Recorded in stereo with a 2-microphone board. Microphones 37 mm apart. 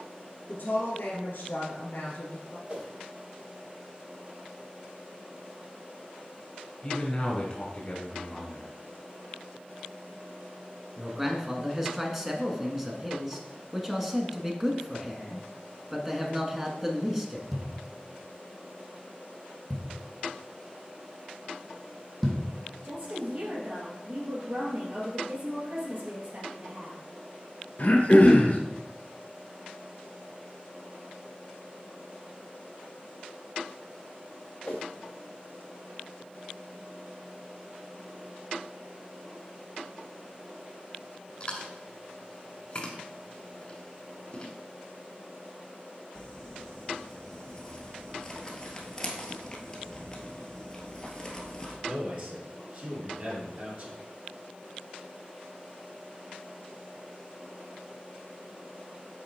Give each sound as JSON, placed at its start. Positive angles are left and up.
{"t": 0.5, "sound": "a woman speaking", "side_deg": 60, "distance_m": 2.5}
{"t": 2.7, "sound": "a whoosh", "side_deg": -35, "distance_m": 2.5}
{"t": 6.8, "sound": "a man speaking", "side_deg": 25, "distance_m": 1.1}
{"t": 11.0, "sound": "a man speaking", "side_deg": -10, "distance_m": 1.1}
{"t": 17.5, "sound": "a thud", "side_deg": -5, "distance_m": 1.6}
{"t": 22.8, "sound": "a woman speaking", "side_deg": -50, "distance_m": 2.5}
{"t": 27.8, "sound": "throat clearing", "side_deg": 45, "distance_m": 1.2}
{"t": 34.6, "sound": "a whoosh", "side_deg": 30, "distance_m": 1.8}
{"t": 41.4, "sound": "chewing", "side_deg": 30, "distance_m": 1.0}
{"t": 46.1, "sound": "crumpling", "side_deg": 15, "distance_m": 1.2}
{"t": 51.9, "sound": "a man speaking", "side_deg": -50, "distance_m": 2.5}